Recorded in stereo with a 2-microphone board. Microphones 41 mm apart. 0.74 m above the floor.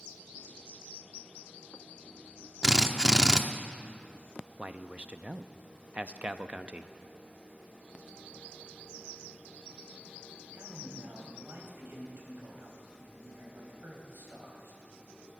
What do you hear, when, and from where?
2.6 s a drill: 15° right (ahead or behind), 0.7 m
4.6 s a man speaking: 35° right (ahead or behind), 0.5 m
10.5 s a man speaking: 70° right (ahead or behind), 4 m